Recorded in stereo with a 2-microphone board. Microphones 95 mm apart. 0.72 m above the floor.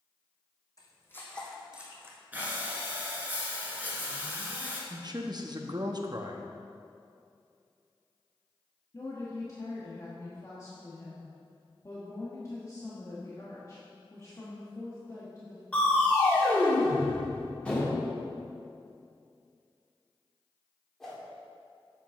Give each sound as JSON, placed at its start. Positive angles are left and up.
{"t": 0.8, "sound": "footsteps", "side_deg": 40, "distance_m": 1.7}
{"t": 2.3, "sound": "breathing", "side_deg": -20, "distance_m": 1.6}
{"t": 4.9, "sound": "a man speaking", "side_deg": -45, "distance_m": 0.7}
{"t": 8.9, "sound": "a woman speaking", "side_deg": 35, "distance_m": 1.2}
{"t": 15.7, "sound": "crushing", "side_deg": 10, "distance_m": 1.6}
{"t": 21.0, "sound": "a whoosh", "side_deg": 5, "distance_m": 2.0}